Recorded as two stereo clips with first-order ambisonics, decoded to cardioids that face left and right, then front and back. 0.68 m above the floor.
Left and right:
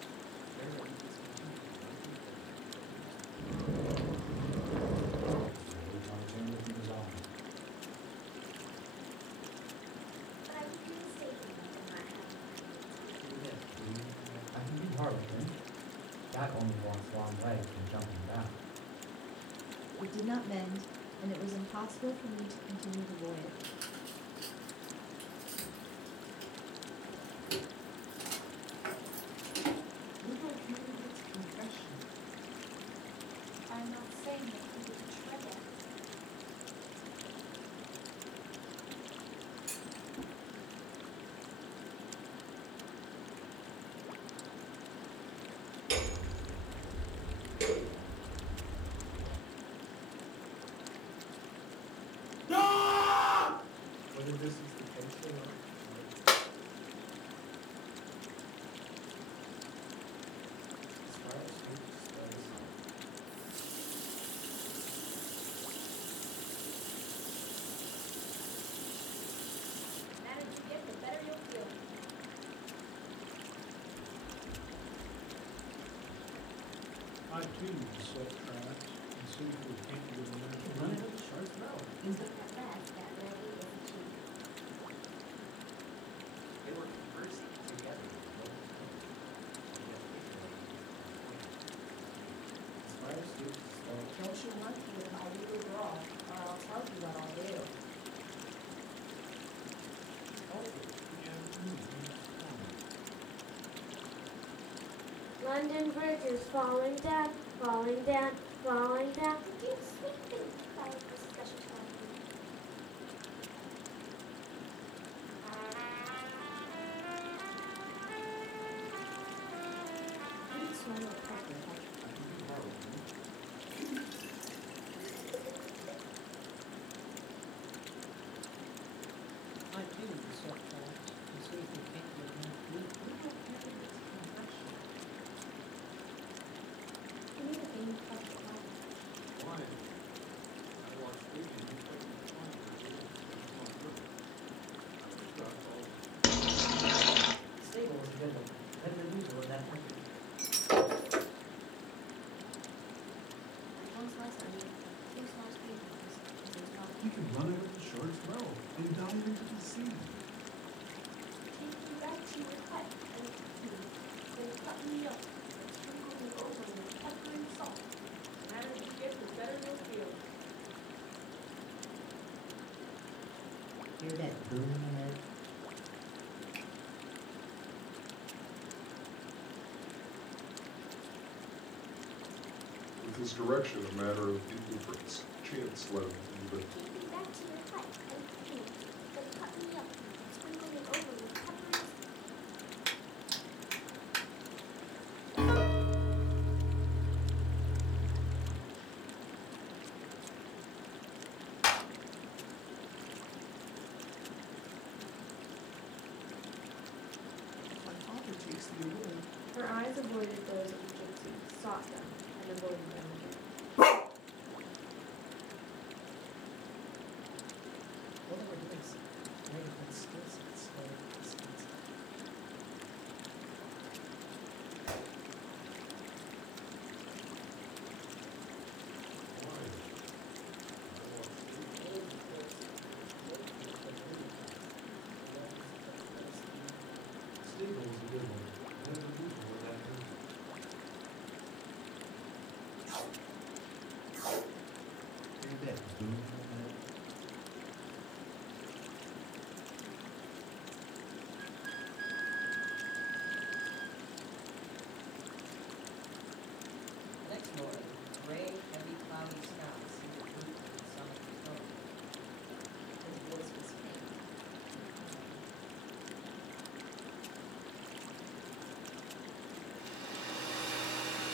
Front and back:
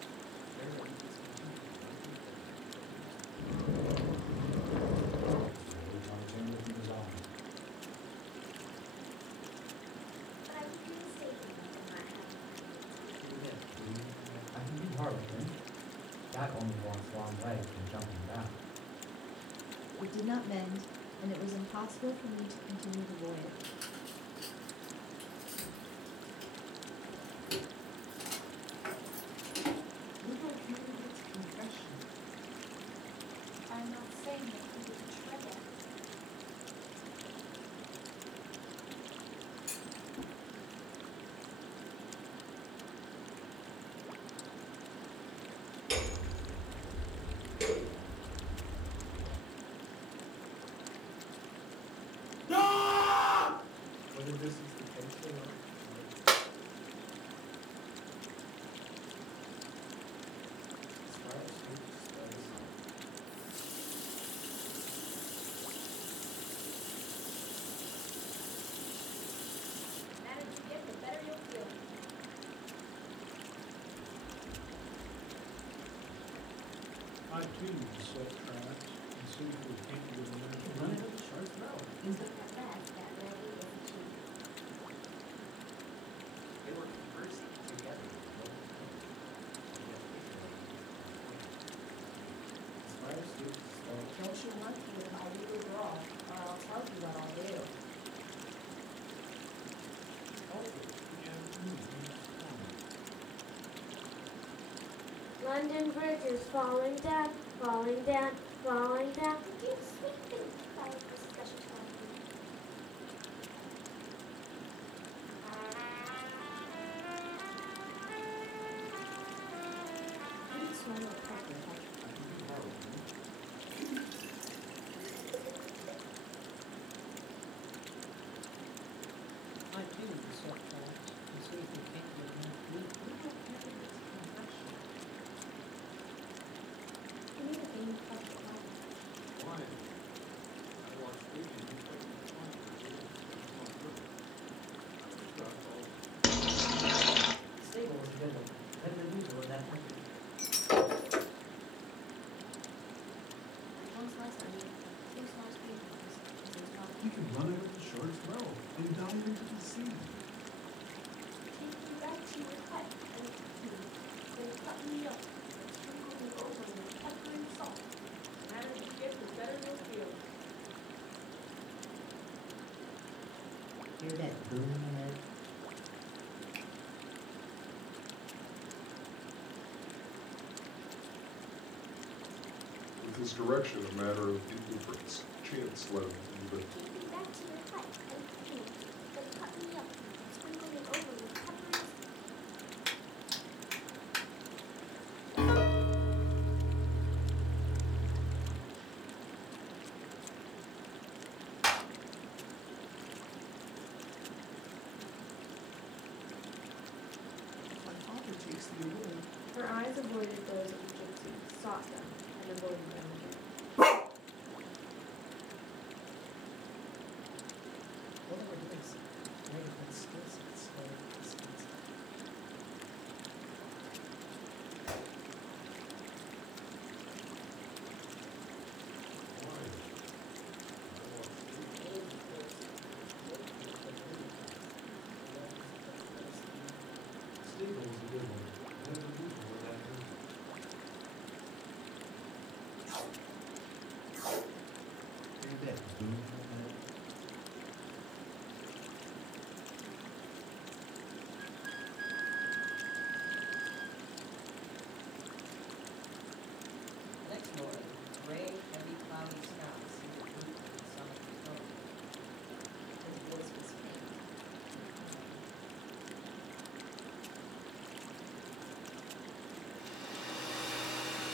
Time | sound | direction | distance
0.6 | a man speaking | 60° right | 0.9 m
3.4 | snoring | 20° right | 0.6 m
5.6 | a man speaking | 20° right | 1.3 m
10.5 | a woman speaking | 60° right | 1.9 m
13.2 | a man speaking | 10° left | 0.8 m
14.5 | a man speaking | 80° right | 3 m
20.0 | a woman speaking | 10° left | 0.5 m
23.6 | a squeak | 80° right | 1.8 m
30.2 | a woman speaking | 85° left | 0.8 m
33.7 | a woman speaking | 100° right | 2.5 m
39.7 | a clunk | 10° right | 0.5 m
45.9 | hammering | 115° right | 2.5 m
52.5 | a scream | 45° left | 0.9 m
54.1 | a man speaking | 75° right | 2 m
56.3 | a clap | 120° left | 0.7 m
61.1 | a man speaking | 55° right | 1.8 m
63.3 | a running tap | 55° right | 0.9 m
70.1 | a woman speaking | 105° right | 1.1 m
73.9 | running footsteps | 75° right | 1.8 m
77.3 | a man speaking | 140° right | 1.0 m
80.5 | a man speaking | 105° right | 2.0 m
82.3 | a woman speaking | 85° right | 1.4 m
86.7 | a man speaking | 110° right | 2 m
92.8 | a man speaking | 115° right | 1.2 m
94.2 | a woman speaking | 45° left | 1.0 m
100.5 | a man speaking | 100° left | 1.0 m
105.4 | singing | 45° right | 1.3 m
109.4 | a woman speaking | 75° right | 2.5 m
115.4 | a trumpet | 110° right | 1.0 m
120.4 | a woman speaking | 20° left | 1.3 m
122.0 | a man speaking | 80° right | 2 m
123.7 | a splash | 175° left | 0.5 m
129.7 | a man speaking | 15° left | 0.6 m
133.0 | a woman speaking | 80° right | 3 m
137.4 | a woman speaking | 35° right | 1.0 m
139.3 | a man speaking | 55° right | 1.4 m
146.2 | frying | 65° left | 0.6 m
147.6 | a man speaking | 95° right | 2 m
150.4 | breaking glass | 40° right | 1.0 m
153.8 | a woman speaking | 75° right | 1.1 m
157.0 | a man speaking | 55° right | 1.1 m
161.5 | a woman speaking | 100° right | 2.5 m
168.4 | a woman speaking | 70° right | 2 m
174.0 | a man speaking | 120° right | 0.5 m
176.5 | a finger snap | 165° right | 0.7 m
183.0 | a man speaking | 10° left | 0.7 m
186.7 | a woman speaking | 100° left | 0.7 m
190.9 | a clap | 90° right | 2.0 m
195.4 | a piano | 15° left | 1.3 m
201.6 | a clap | 95° left | 0.5 m
207.7 | a man speaking | 120° left | 0.5 m
209.6 | a woman speaking | 40° right | 1.1 m
213.8 | a dog barking | 85° left | 0.6 m
218.3 | a man speaking | 50° right | 0.8 m
224.9 | a gunshot | 80° right | 3 m
229.3 | a man speaking | 75° right | 2.5 m
231.8 | a man speaking | 80° right | 2.5 m
237.4 | a man speaking | 105° right | 2.5 m
242.9 | tape being pulled | 125° right | 0.9 m
245.4 | a man speaking | 155° right | 0.9 m
251.4 | a flute | 105° right | 1.8 m
257.2 | a man speaking | 95° right | 2.5 m
263.0 | a woman speaking | 170° right | 0.9 m
269.8 | a hair dryer | 85° right | 2 m